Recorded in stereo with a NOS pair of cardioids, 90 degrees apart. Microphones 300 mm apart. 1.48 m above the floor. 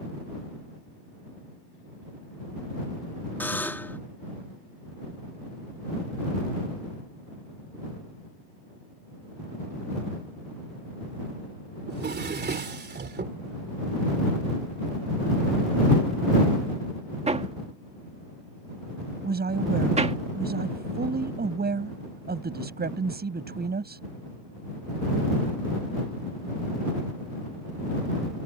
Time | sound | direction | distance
3.4 | a buzzer | 5° left | ?
11.9 | a drawer | 35° right | ?
17.3 | hammering | 20° right | ?
19.2 | a woman speaking | 30° right | ?